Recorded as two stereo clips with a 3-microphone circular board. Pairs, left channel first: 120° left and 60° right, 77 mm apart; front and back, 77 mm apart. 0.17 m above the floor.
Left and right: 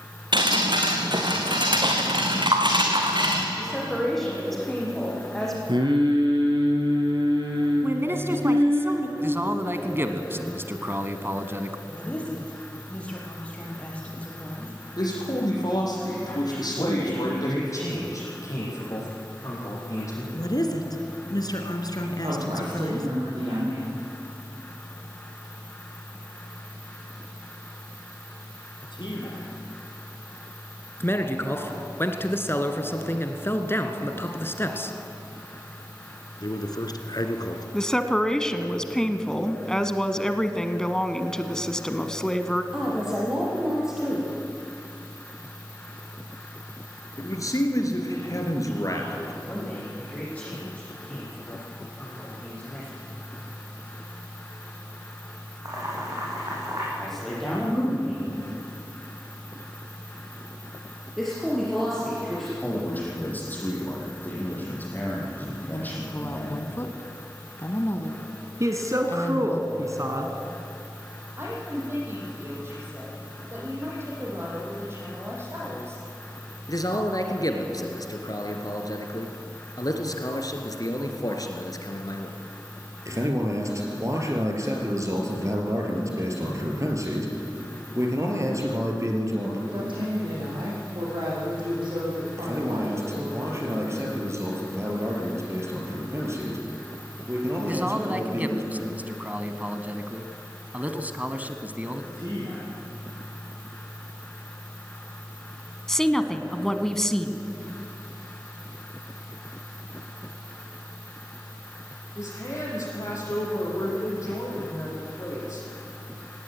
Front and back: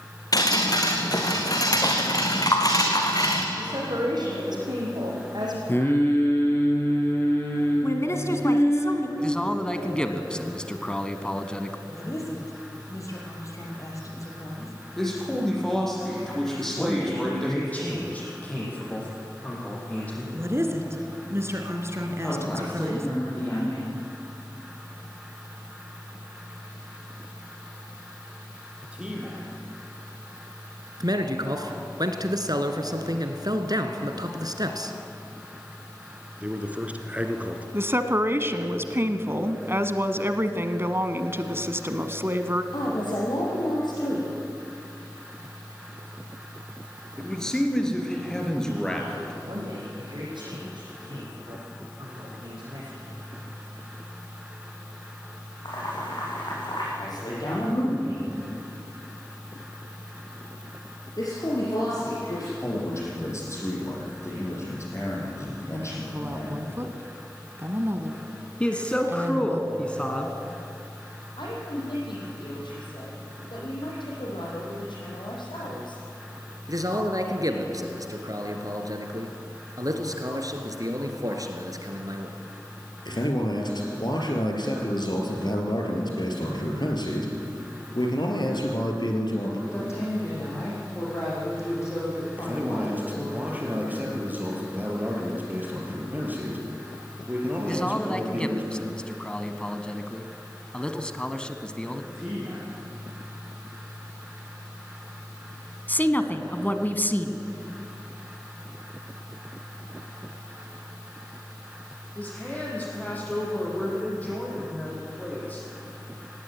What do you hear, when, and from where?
0.3 s dripping: 40° right, 2.5 m
3.6 s a woman speaking: 155° right, 7 m
5.7 s singing: 60° right, 3.5 m
7.8 s a woman speaking: 25° right, 1.9 m
9.2 s a man speaking: 70° right, 1.2 m
11.9 s a woman speaking: 45° left, 5 m
15.0 s a man speaking: 85° left, 7 m
16.8 s a man speaking: 70° left, 7.5 m
20.3 s a woman speaking: 130° left, 2.5 m
22.2 s a woman speaking: 70° right, 6.5 m
28.9 s a man speaking: 105° left, 5 m
31.0 s a man speaking: 175° left, 1.8 m
36.4 s a man speaking: 110° left, 2 m
37.7 s a woman speaking: 165° right, 1.1 m
42.7 s a woman speaking: 20° left, 7 m
47.2 s a man speaking: 80° left, 3.5 m
49.4 s a man speaking: 170° right, 7.5 m
55.6 s boiling: 15° right, 7.5 m
57.0 s a man speaking: 30° left, 6.5 m
61.2 s a man speaking: 30° left, 4.5 m
62.6 s a man speaking: 50° left, 6.5 m
65.7 s a woman speaking: 150° left, 1.5 m
68.6 s a man speaking: 70° right, 1.6 m
71.4 s a woman speaking: 5° right, 7 m
76.7 s a man speaking: 150° left, 2.5 m
83.0 s a man speaking: 15° right, 4 m
89.7 s a woman speaking: 55° right, 9 m
92.4 s a man speaking: 115° right, 5 m
97.7 s a man speaking: 55° right, 1.1 m
102.1 s a man speaking: 105° right, 4.5 m
105.9 s a woman speaking: 40° left, 1.2 m
112.2 s a woman speaking: 70° left, 7 m